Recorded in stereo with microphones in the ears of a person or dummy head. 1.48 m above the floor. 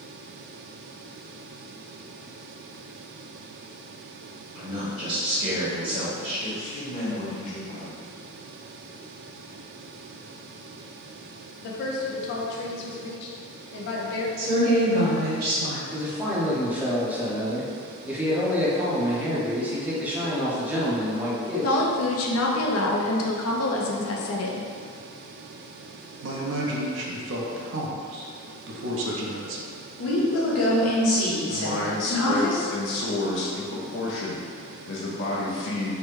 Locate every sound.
4.5 s a man speaking: 30° right (ahead or behind), 1.2 m
6.4 s a man speaking: 30° left (ahead or behind), 0.9 m
11.6 s a woman speaking: 60° left (ahead or behind), 0.6 m
14.4 s a woman speaking: 55° right (ahead or behind), 1.7 m
15.9 s a man speaking: 5° right (ahead or behind), 0.7 m
21.6 s a woman speaking: 75° left (ahead or behind), 0.6 m
26.2 s a man speaking: 65° right (ahead or behind), 0.6 m
30.0 s a woman speaking: 75° left (ahead or behind), 1.1 m
31.5 s a man speaking: 65° left (ahead or behind), 0.7 m